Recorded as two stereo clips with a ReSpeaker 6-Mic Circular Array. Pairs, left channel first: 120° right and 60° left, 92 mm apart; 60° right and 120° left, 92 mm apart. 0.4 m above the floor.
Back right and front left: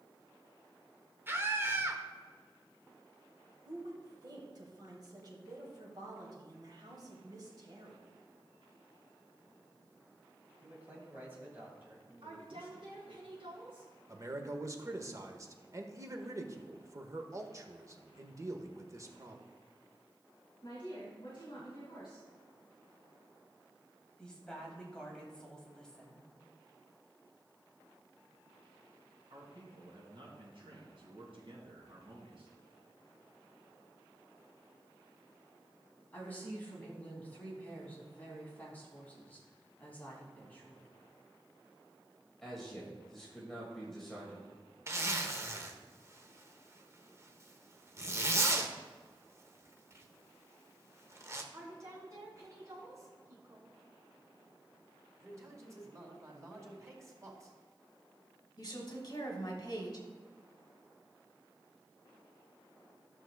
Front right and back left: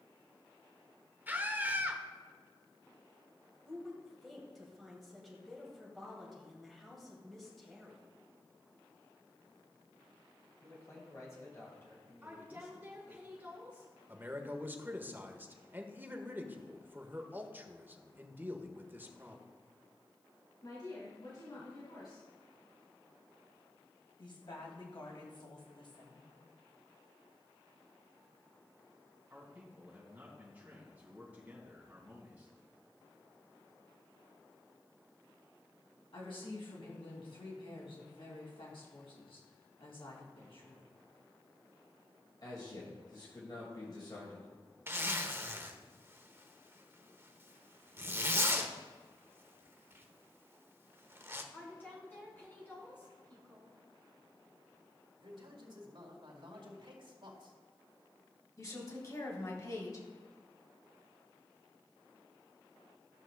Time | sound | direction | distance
1.3 | a scream | 80° left | 0.9 m
3.6 | a woman speaking | 30° left | 2.5 m
10.6 | a man speaking | 5° right | 3 m
12.2 | a woman speaking | 45° left | 3.5 m
14.1 | a man speaking | 65° left | 0.9 m
20.6 | a woman speaking | 90° right | 2.5 m
24.2 | a woman speaking | 40° right | 2 m
29.3 | a man speaking | 45° left | 3 m
36.1 | a woman speaking | 50° right | 3 m
42.4 | a man speaking | 35° right | 2.5 m
44.9 | a zipper | 80° left | 0.8 m
51.5 | a woman speaking | 10° left | 3.5 m
55.2 | a man speaking | 115° left | 2.0 m
58.6 | a woman speaking | 95° right | 2.0 m